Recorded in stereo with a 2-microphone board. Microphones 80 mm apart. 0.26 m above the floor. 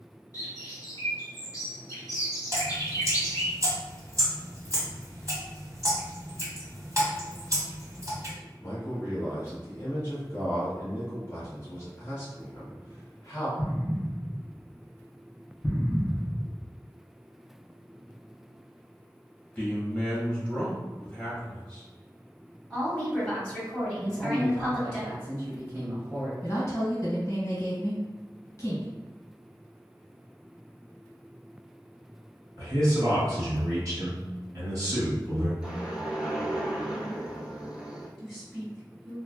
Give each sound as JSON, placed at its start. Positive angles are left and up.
{"t": 0.3, "sound": "a bird", "side_deg": 40, "distance_m": 1.0}
{"t": 2.5, "sound": "dripping", "side_deg": -40, "distance_m": 1.9}
{"t": 8.6, "sound": "a man speaking", "side_deg": 30, "distance_m": 1.2}
{"t": 13.6, "sound": "an explosion", "side_deg": 30, "distance_m": 1.3}
{"t": 19.6, "sound": "a man speaking", "side_deg": 15, "distance_m": 1.1}
{"t": 22.7, "sound": "a woman speaking", "side_deg": 10, "distance_m": 1.5}
{"t": 24.0, "sound": "a man speaking", "side_deg": -25, "distance_m": 1.3}
{"t": 26.4, "sound": "a woman speaking", "side_deg": 40, "distance_m": 1.5}
{"t": 32.6, "sound": "a man speaking", "side_deg": -40, "distance_m": 1.4}
{"t": 35.6, "sound": "a whoosh", "side_deg": -10, "distance_m": 0.7}
{"t": 38.2, "sound": "a woman speaking", "side_deg": 0, "distance_m": 1.7}